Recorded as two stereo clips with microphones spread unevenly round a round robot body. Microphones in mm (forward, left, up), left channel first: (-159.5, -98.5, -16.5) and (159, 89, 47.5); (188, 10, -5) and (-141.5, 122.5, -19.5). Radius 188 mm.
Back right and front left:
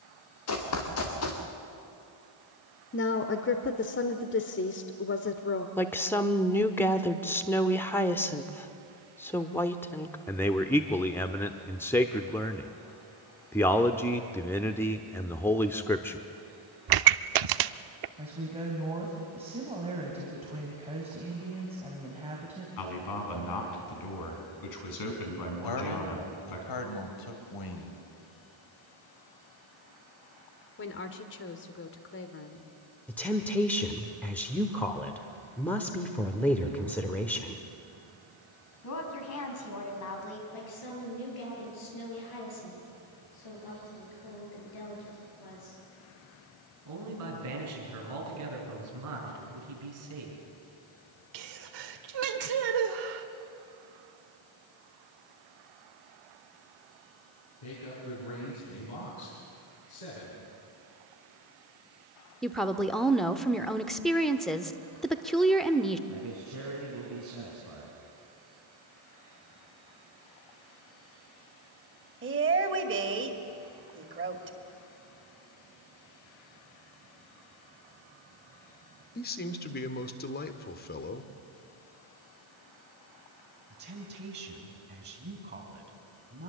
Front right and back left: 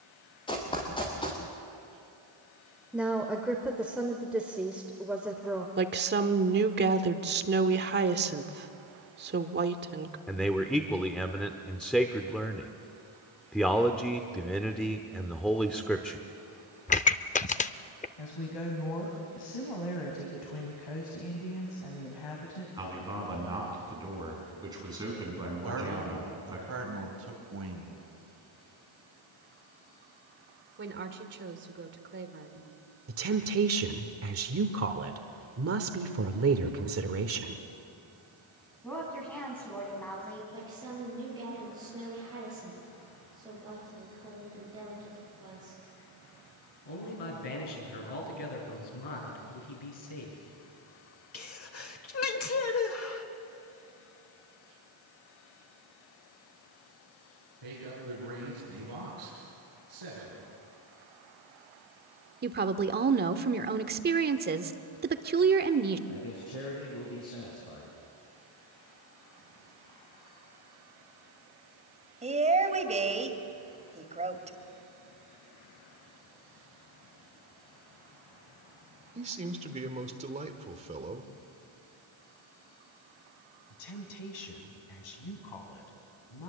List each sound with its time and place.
0.5 s running footsteps: 95° right, 3.5 m
2.9 s a woman speaking: 115° right, 1.0 m
5.8 s a woman speaking: 150° left, 1.0 m
10.3 s a man speaking: 110° right, 0.8 m
16.9 s a pop: 45° left, 0.6 m
18.2 s a woman speaking: 45° right, 3 m
22.8 s a man speaking: 120° right, 4.5 m
25.6 s a man speaking: 150° right, 2.5 m
30.8 s a woman speaking: 165° right, 1.6 m
33.1 s a woman speaking: 135° left, 1.3 m
38.8 s a woman speaking: 105° right, 4 m
40.5 s a woman speaking: 120° right, 8.5 m
46.9 s a man speaking: 15° right, 7.5 m
51.3 s a sneeze: 25° left, 1.9 m
57.6 s a man speaking: 170° right, 6 m
62.4 s a woman speaking: 140° left, 0.9 m
66.1 s a man speaking: 15° right, 4.5 m
72.2 s a woman speaking: 90° left, 2 m
79.2 s a man speaking: 145° right, 1.3 m
83.7 s a woman speaking: 35° right, 4 m